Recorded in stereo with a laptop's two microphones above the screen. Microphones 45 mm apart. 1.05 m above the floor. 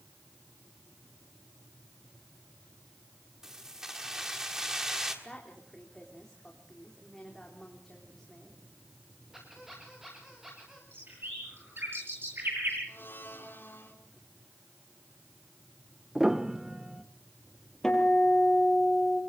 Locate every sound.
3.4 s keys jangling: 10° right (ahead or behind), 1.5 m
5.2 s a woman speaking: 10° left (ahead or behind), 3 m
9.3 s a squeak: 5° right (ahead or behind), 5 m
10.9 s a bird: 50° right (ahead or behind), 8.5 m
12.9 s a blender: 50° left (ahead or behind), 3.5 m
16.1 s a piano: 15° right (ahead or behind), 0.6 m
17.8 s a guitar: 10° left (ahead or behind), 4.5 m